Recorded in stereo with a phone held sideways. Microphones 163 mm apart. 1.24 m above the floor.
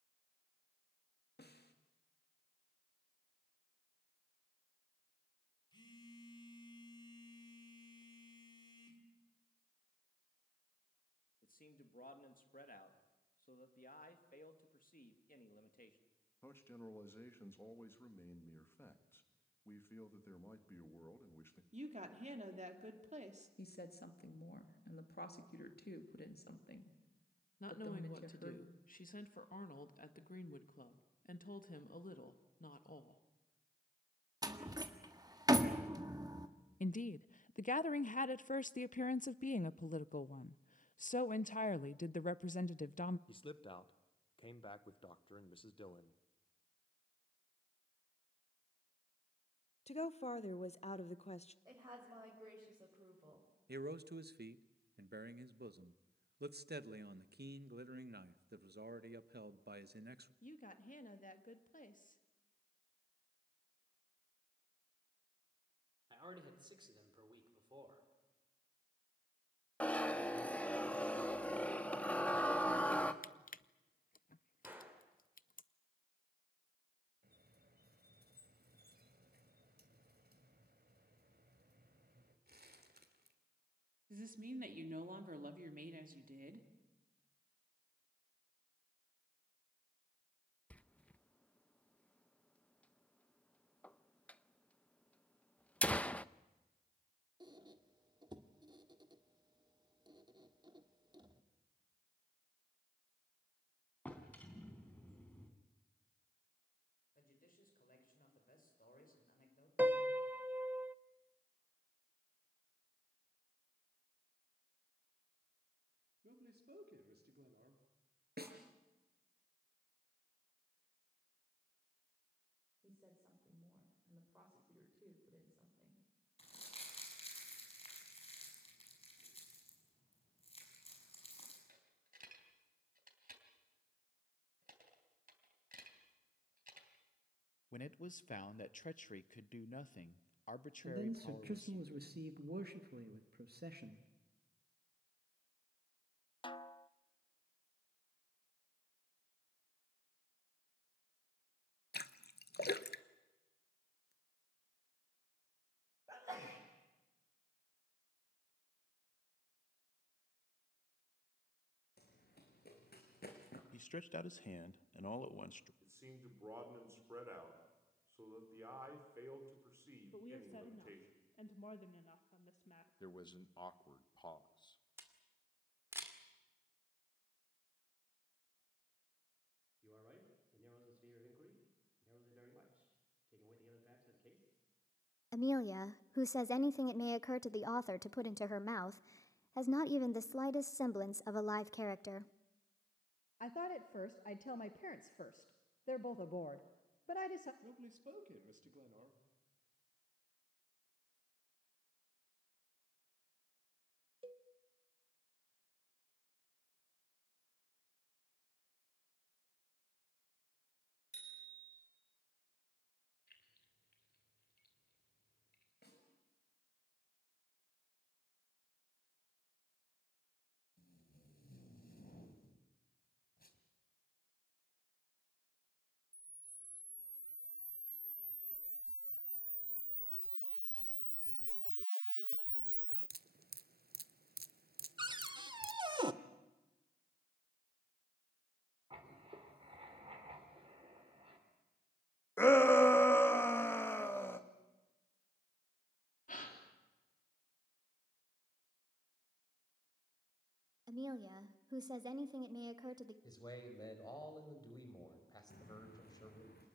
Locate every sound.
1.4 s a snare drum: 80° left, 2 m
5.7 s a phone buzzing: 25° left (ahead or behind), 2.5 m
11.4 s a man speaking: 60° left (ahead or behind), 2.5 m
16.4 s a man speaking: 15° left (ahead or behind), 2 m
21.7 s a woman speaking: 45° right (ahead or behind), 2.5 m
23.6 s a woman speaking: 75° left (ahead or behind), 2.5 m
27.6 s a woman speaking: 60° left (ahead or behind), 1.3 m
34.4 s a door slam: 25° right (ahead or behind), 1.6 m
36.8 s a woman speaking: 55° left (ahead or behind), 0.6 m
43.3 s a man speaking: 30° left (ahead or behind), 1.0 m
49.9 s a woman speaking: 40° left (ahead or behind), 0.9 m
51.6 s a woman speaking: 20° right (ahead or behind), 5 m
53.7 s a man speaking: 80° right, 0.9 m
60.4 s a woman speaking: 55° left (ahead or behind), 1.8 m
66.1 s a man speaking: 30° right (ahead or behind), 4.5 m
69.8 s a zipper: 10° left (ahead or behind), 1.4 m
73.2 s crushing: 60° left (ahead or behind), 0.6 m
74.6 s a gunshot: 10° right (ahead or behind), 3.5 m
77.2 s a squeak: 70° right (ahead or behind), 2.5 m
82.5 s crumpling: 75° right (ahead or behind), 2.5 m
84.1 s a woman speaking: 60° right (ahead or behind), 2 m
90.7 s a door slam: 10° left (ahead or behind), 0.6 m
97.4 s a squeak: 25° right (ahead or behind), 1.6 m
104.0 s a drawer: 10° left (ahead or behind), 3.5 m
107.2 s a man speaking: 60° left (ahead or behind), 6.5 m
109.8 s a piano: 10° right (ahead or behind), 0.6 m
116.2 s a man speaking: 80° right, 2.5 m
118.4 s a snare drum: 70° right (ahead or behind), 4 m
122.8 s a woman speaking: 10° right (ahead or behind), 4.5 m
126.4 s crumpling: 35° left (ahead or behind), 6 m
131.7 s a dropped coin: 60° right (ahead or behind), 3 m
137.7 s a man speaking: 50° left (ahead or behind), 0.8 m
140.8 s a man speaking: 75° right (ahead or behind), 1.4 m
146.4 s a snare drum: 30° left (ahead or behind), 0.6 m
151.9 s a splash: 80° left, 0.8 m
156.1 s a sneeze: 20° right (ahead or behind), 8 m
162.0 s running footsteps: 75° left (ahead or behind), 4.5 m; by 163.6 s 70° left (ahead or behind), 4 m
163.7 s a man speaking: 50° left (ahead or behind), 0.8 m
165.8 s a man speaking: 15° right (ahead or behind), 5 m
170.1 s a woman speaking: 45° left (ahead or behind), 1.2 m
173.0 s a man speaking: 30° left (ahead or behind), 1.1 m
175.0 s a camera shutter: 15° right (ahead or behind), 2.5 m
179.8 s a man speaking: 10° right (ahead or behind), 4 m
185.3 s a woman speaking: 20° left (ahead or behind), 0.5 m
193.4 s a woman speaking: 50° left (ahead or behind), 1.0 m
197.6 s a man speaking: 50° right (ahead or behind), 2.5 m
204.2 s a cowbell: 30° right (ahead or behind), 1.4 m
211.1 s a bicycle bell: 45° left (ahead or behind), 6.5 m
213.3 s keys jangling: 75° left (ahead or behind), 3.5 m
215.8 s a snare drum: 85° left, 7.5 m
220.8 s tape being pulled: 65° left (ahead or behind), 2.5 m
226.1 s a camera shutter: 75° right (ahead or behind), 1.4 m
233.1 s dripping: 70° right (ahead or behind), 0.5 m
235.0 s a cupboard door: 30° right (ahead or behind), 1.0 m
238.9 s writing: 35° right (ahead or behind), 3.5 m
242.4 s a shout: 15° left (ahead or behind), 2 m
246.3 s a gasp: 55° left (ahead or behind), 3.5 m
250.9 s a woman speaking: 25° right (ahead or behind), 1.5 m
253.2 s a man speaking: 25° left (ahead or behind), 5 m
255.5 s footsteps: 70° left (ahead or behind), 3 m; by 256.7 s 75° left (ahead or behind), 4.5 m